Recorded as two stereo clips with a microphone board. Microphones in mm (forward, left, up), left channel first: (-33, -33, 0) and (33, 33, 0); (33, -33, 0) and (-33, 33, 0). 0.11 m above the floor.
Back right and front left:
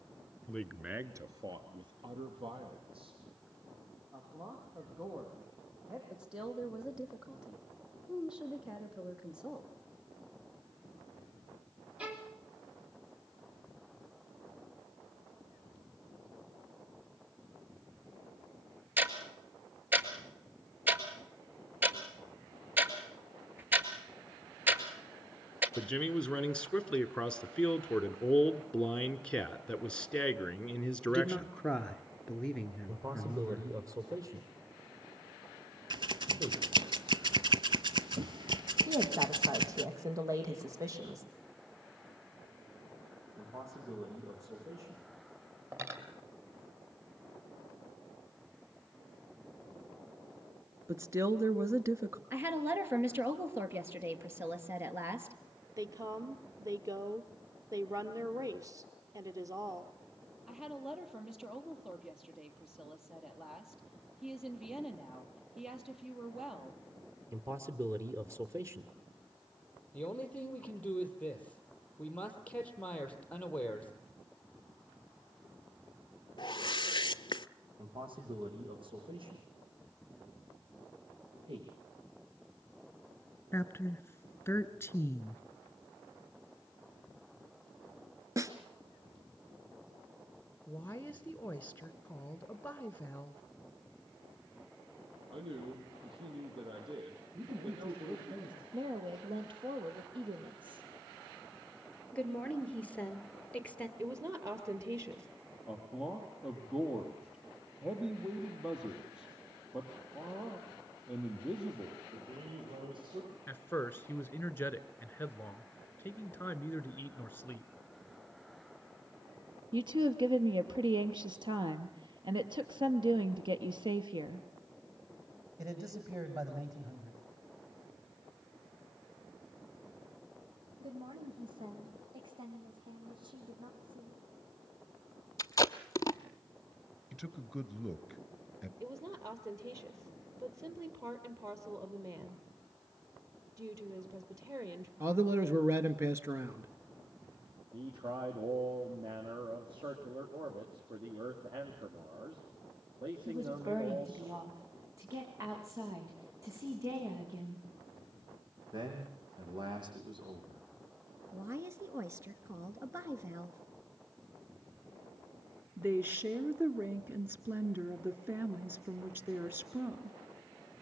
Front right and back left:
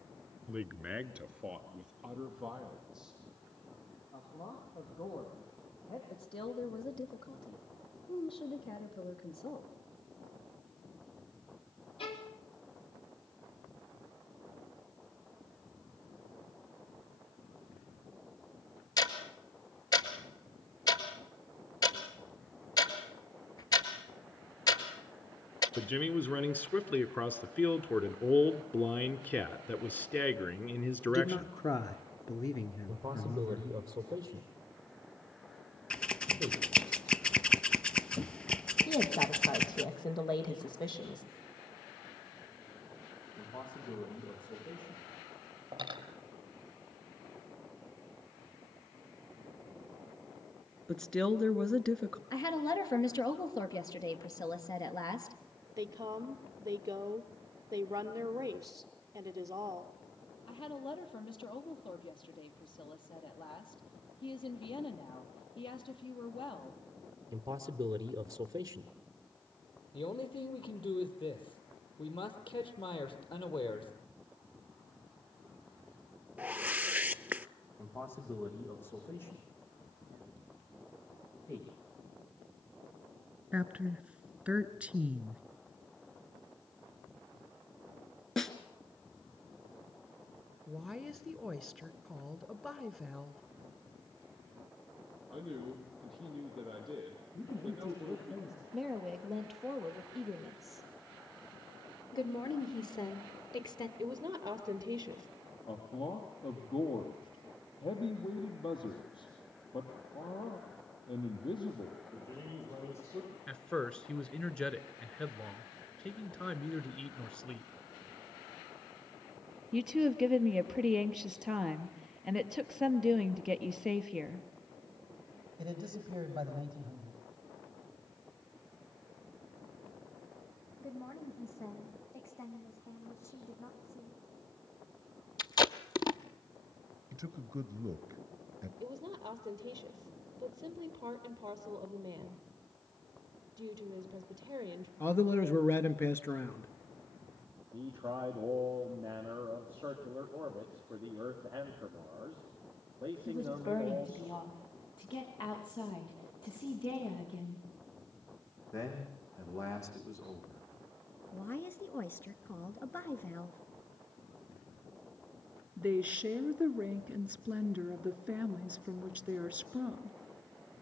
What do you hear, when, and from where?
0.5 s a man speaking: 170° right, 1.1 m; by 3.2 s 50° left, 4 m
4.1 s a man speaking: 25° right, 6.5 m
6.1 s a woman speaking: 35° right, 4.5 m
12.0 s a violin: 35° right, 4 m
19.0 s ticking: 20° right, 2 m
25.8 s a man speaking: 75° right, 1.3 m
31.1 s a man speaking: 60° right, 1.7 m
32.9 s a man speaking: 90° left, 3 m
35.9 s scissors: 30° left, 0.7 m
38.9 s a woman speaking: 10° right, 5 m
43.4 s a man speaking: 10° right, 9 m
45.7 s cutlery clinking: 105° left, 2 m
50.9 s a woman speaking: 35° left, 1.4 m
52.3 s a woman speaking: 10° right, 2.5 m
55.8 s a woman speaking: 90° left, 2 m
60.5 s a woman speaking: 40° right, 3 m
67.3 s a man speaking: 95° left, 2.0 m
69.9 s a man speaking: 65° right, 3.5 m
76.4 s a whoosh: 155° right, 0.5 m
77.8 s a man speaking: 20° left, 8 m
83.5 s a woman speaking: 160° right, 1.2 m
88.4 s a snare drum: 35° left, 2.0 m
90.7 s a woman speaking: 130° right, 1.2 m
95.3 s a man speaking: 45° left, 5 m
97.3 s a man speaking: 10° left, 9 m
98.7 s a woman speaking: 45° left, 3.5 m
102.1 s a woman speaking: 65° right, 2.5 m
104.0 s a woman speaking: 95° left, 3 m
105.7 s a man speaking: 35° right, 3.5 m
112.1 s a man speaking: 15° left, 8 m
113.5 s a man speaking: 110° right, 1.1 m
119.7 s a woman speaking: 50° left, 2.5 m
125.6 s a man speaking: 95° left, 6 m
130.8 s a woman speaking: 15° left, 5.5 m
135.4 s tape being pulled: 85° right, 0.7 m
137.1 s a man speaking: 135° left, 1.3 m
138.8 s a woman speaking: 95° left, 3 m
145.0 s a man speaking: 5° left, 1.4 m
147.7 s a man speaking: 65° left, 3.5 m
153.2 s a woman speaking: 10° right, 9 m
158.7 s a man speaking: 10° left, 8 m
161.3 s a woman speaking: 5° left, 1.5 m
165.8 s a woman speaking: 80° left, 1.6 m